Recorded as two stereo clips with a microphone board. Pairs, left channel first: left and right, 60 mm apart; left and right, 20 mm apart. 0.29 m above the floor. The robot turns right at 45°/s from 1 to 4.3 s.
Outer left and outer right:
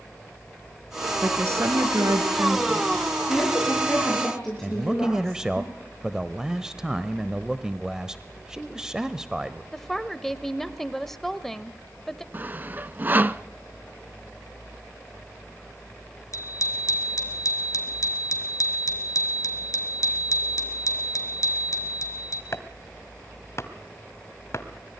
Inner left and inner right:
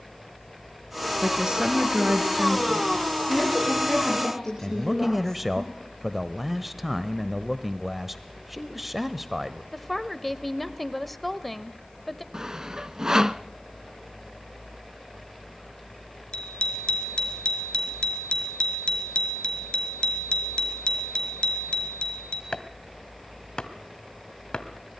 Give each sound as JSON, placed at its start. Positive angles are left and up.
{"t": 1.2, "sound": "a woman speaking", "azimuth_deg": -145, "distance_m": 4.0}
{"t": 3.3, "sound": "a woman speaking", "azimuth_deg": 130, "distance_m": 5.5}
{"t": 4.6, "sound": "a man speaking", "side_deg": -10, "distance_m": 0.9}
{"t": 9.7, "sound": "a woman speaking", "side_deg": 5, "distance_m": 0.9}
{"t": 12.3, "sound": "sawing", "side_deg": -30, "distance_m": 0.6}
{"t": 16.3, "sound": "a bicycle bell", "side_deg": 65, "distance_m": 3.0}
{"t": 22.5, "sound": "chopping", "side_deg": 50, "distance_m": 1.5}